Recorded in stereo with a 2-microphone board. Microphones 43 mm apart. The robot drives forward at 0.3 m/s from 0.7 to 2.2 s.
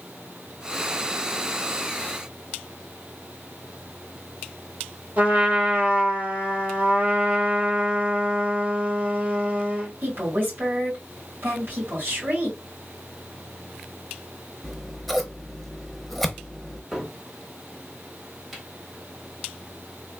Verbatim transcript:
People whispered, then people shrieked.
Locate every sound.
5.2 s a trumpet: 45° right (ahead or behind), 1.6 m
10.0 s a woman speaking: 55° right (ahead or behind), 2 m
14.6 s scissors: 5° left (ahead or behind), 0.6 m
16.9 s a cupboard door: 5° right (ahead or behind), 1.0 m